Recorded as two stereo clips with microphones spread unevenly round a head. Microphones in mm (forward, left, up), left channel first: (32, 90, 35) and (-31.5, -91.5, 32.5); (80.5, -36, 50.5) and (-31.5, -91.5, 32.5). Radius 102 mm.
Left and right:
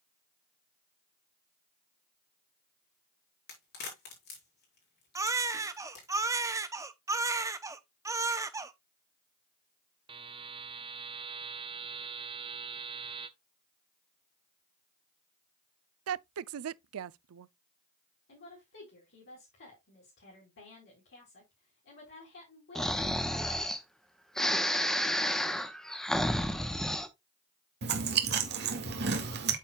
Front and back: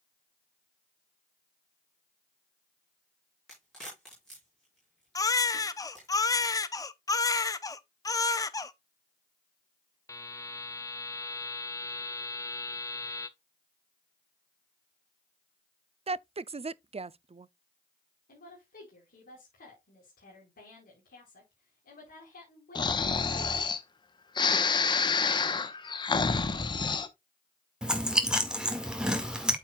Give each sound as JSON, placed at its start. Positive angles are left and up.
{"t": 3.5, "sound": "a crack", "azimuth_deg": 115, "distance_m": 5.0}
{"t": 5.2, "sound": "a baby crying", "azimuth_deg": -35, "distance_m": 0.7}
{"t": 10.1, "sound": "a buzzer", "azimuth_deg": -45, "distance_m": 1.0}
{"t": 16.1, "sound": "a woman speaking", "azimuth_deg": -110, "distance_m": 0.5}
{"t": 18.3, "sound": "a woman speaking", "azimuth_deg": 35, "distance_m": 4.5}
{"t": 22.8, "sound": "snoring", "azimuth_deg": -15, "distance_m": 0.9}
{"t": 27.8, "sound": "chewing", "azimuth_deg": -70, "distance_m": 1.8}